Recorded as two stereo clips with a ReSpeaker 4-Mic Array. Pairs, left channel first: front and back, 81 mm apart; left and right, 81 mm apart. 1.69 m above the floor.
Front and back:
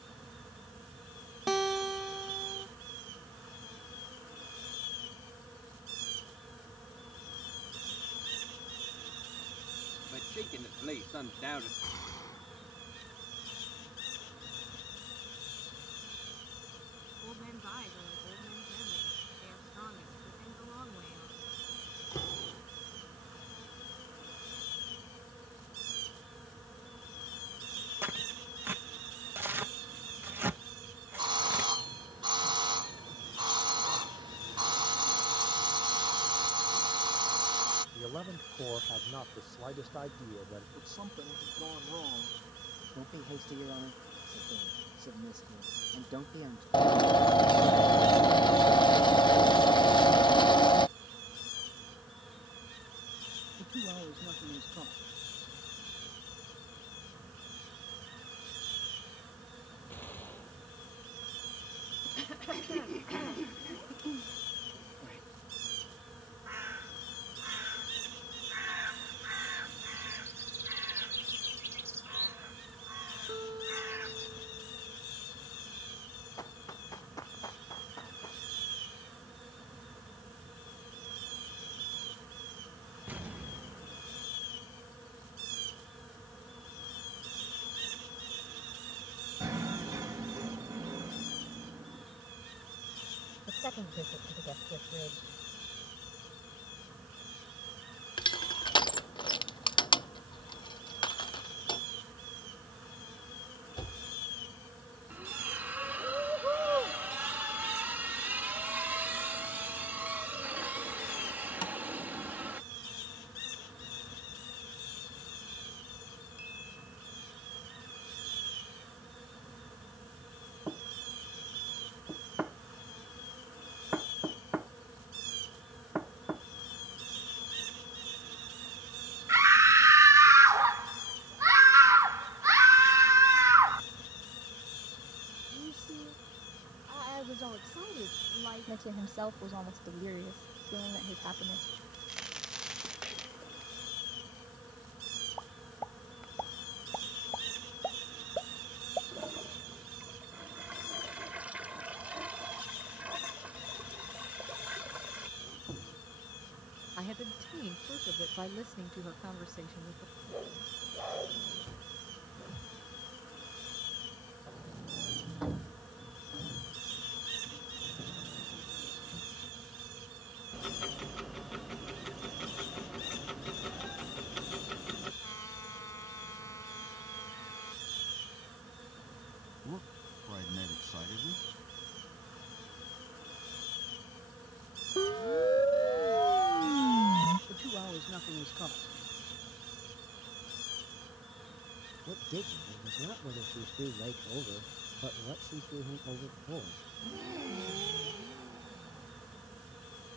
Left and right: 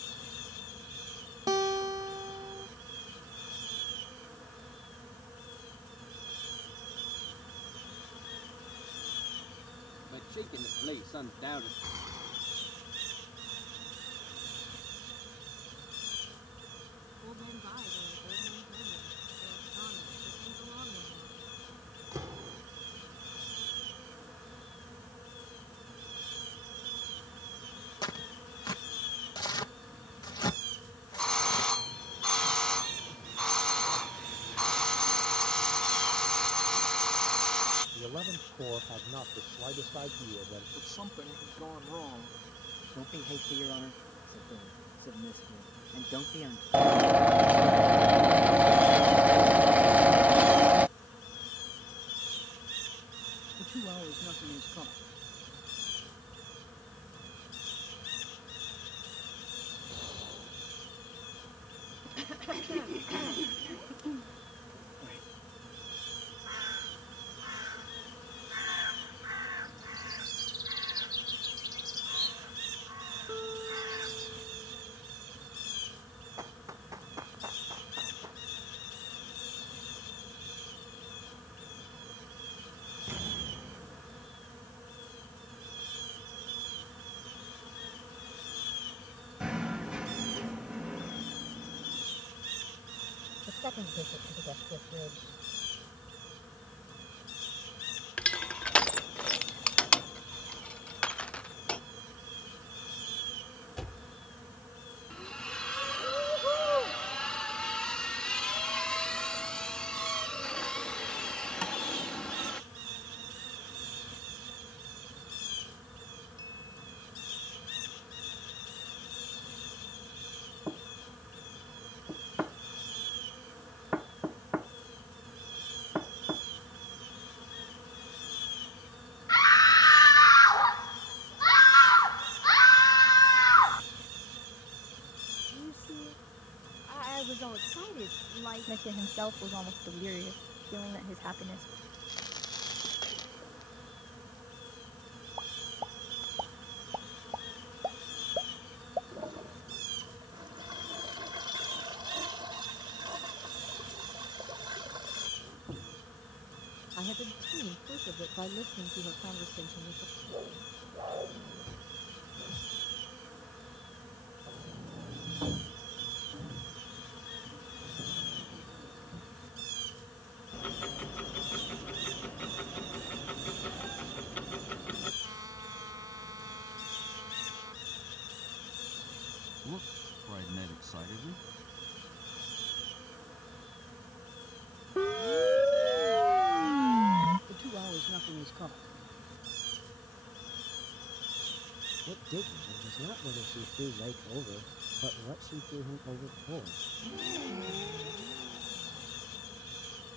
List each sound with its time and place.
1.5 s a guitar: 95° right
10.1 s a man speaking: 75° left
11.8 s a gunshot: 45° right
17.2 s a woman speaking: 95° right
22.1 s a door slam: 45° right
28.0 s tearing paper: 120° left
31.2 s a doorbell: 170° left
38.0 s a man speaking: 90° right
40.7 s a woman speaking: 175° left
43.0 s a man speaking: 155° left
46.7 s a drill: 20° right
53.6 s a man speaking: 170° right
59.9 s a gunshot: 65° right
62.0 s throat clearing: 45° right
66.5 s a bird: 125° right
73.3 s a guitar: 150° right
76.4 s running footsteps: 45° right
83.1 s an explosion: 125° right
89.4 s knocking: 165° right
93.5 s a woman speaking: 55° right
98.2 s crushing: 15° left
103.8 s a door slam: 5° left
105.1 s a splash: 150° left
111.6 s tapping: 15° left
116.4 s a clink: 105° right
120.7 s knocking: 130° right
129.3 s a scream: 130° left
135.5 s a woman speaking: 155° left
138.7 s a woman speaking: 150° right
141.8 s a crack: 100° left
145.4 s a pop: 60° right
149.1 s a toilet flushing: 105° right
155.4 s a squeak: 100° right
157.0 s a woman speaking: 100° left
160.2 s a whoosh: 90° right
161.7 s a door slam: 135° right
164.5 s a sliding door: 100° right
170.5 s ticking: 90° left
175.2 s a trumpet: 50° right
179.7 s a man speaking: 135° right
185.0 s a siren: 20° left; by 187.4 s 30° right
187.5 s a man speaking: 100° right
192.1 s a man speaking: 130° right
197.0 s a gasp: 135° right